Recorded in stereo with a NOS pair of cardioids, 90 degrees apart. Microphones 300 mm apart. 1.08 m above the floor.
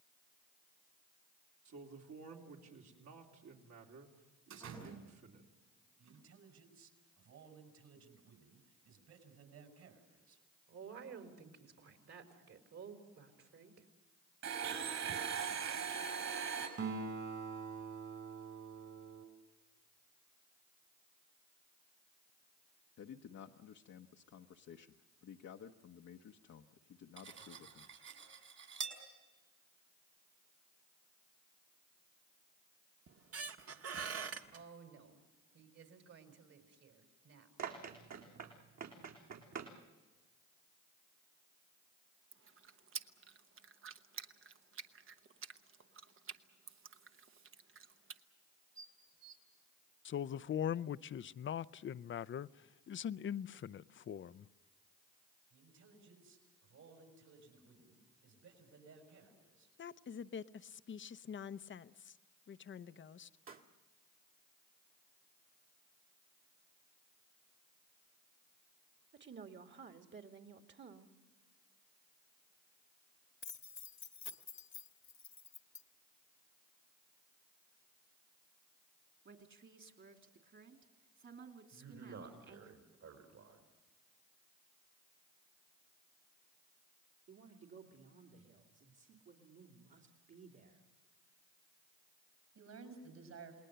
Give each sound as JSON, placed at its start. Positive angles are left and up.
{"t": 1.6, "sound": "a man speaking", "azimuth_deg": -65, "distance_m": 3.5}
{"t": 4.5, "sound": "a door slam", "azimuth_deg": -70, "distance_m": 7.0}
{"t": 6.0, "sound": "a man speaking", "azimuth_deg": -60, "distance_m": 5.5}
{"t": 10.7, "sound": "a woman speaking", "azimuth_deg": -60, "distance_m": 4.0}
{"t": 14.4, "sound": "a blender", "azimuth_deg": -60, "distance_m": 5.5}
{"t": 16.8, "sound": "a guitar", "azimuth_deg": -45, "distance_m": 3.0}
{"t": 23.0, "sound": "a man speaking", "azimuth_deg": 60, "distance_m": 1.0}
{"t": 27.2, "sound": "cutlery clinking", "azimuth_deg": -65, "distance_m": 5.0}
{"t": 33.1, "sound": "a squeak", "azimuth_deg": -50, "distance_m": 1.5}
{"t": 34.5, "sound": "a woman speaking", "azimuth_deg": -55, "distance_m": 3.5}
{"t": 37.6, "sound": "running footsteps", "azimuth_deg": -65, "distance_m": 4.0}
{"t": 42.3, "sound": "chewing", "azimuth_deg": -45, "distance_m": 1.0}
{"t": 48.8, "sound": "dishes clattering", "azimuth_deg": -60, "distance_m": 6.0}
{"t": 50.0, "sound": "a man speaking", "azimuth_deg": 40, "distance_m": 0.5}
{"t": 55.5, "sound": "a man speaking", "azimuth_deg": -70, "distance_m": 7.0}
{"t": 59.8, "sound": "a woman speaking", "azimuth_deg": 40, "distance_m": 0.7}
{"t": 63.5, "sound": "a pop", "azimuth_deg": -45, "distance_m": 2.0}
{"t": 69.1, "sound": "a woman speaking", "azimuth_deg": -40, "distance_m": 2.0}
{"t": 73.4, "sound": "keys jangling", "azimuth_deg": 40, "distance_m": 1.3}
{"t": 79.2, "sound": "a woman speaking", "azimuth_deg": -40, "distance_m": 3.0}
{"t": 81.7, "sound": "a man speaking", "azimuth_deg": -65, "distance_m": 5.0}
{"t": 87.3, "sound": "a man speaking", "azimuth_deg": -60, "distance_m": 3.0}
{"t": 92.5, "sound": "a woman speaking", "azimuth_deg": -65, "distance_m": 6.5}